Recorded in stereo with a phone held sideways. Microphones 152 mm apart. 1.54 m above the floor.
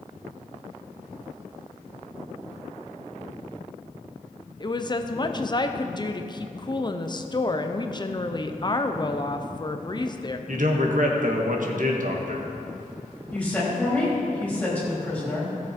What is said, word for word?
It was as much as I could do to keep cool in the store, and we generally are well off for a breeze there. You don't regret, though, what you did, Doctor? You sent for me? He said to the prisoner.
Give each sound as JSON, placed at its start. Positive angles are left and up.
{"t": 4.6, "sound": "a woman speaking", "side_deg": 30, "distance_m": 0.7}
{"t": 10.5, "sound": "a man speaking", "side_deg": -65, "distance_m": 1.4}
{"t": 13.3, "sound": "a woman speaking", "side_deg": 10, "distance_m": 3.5}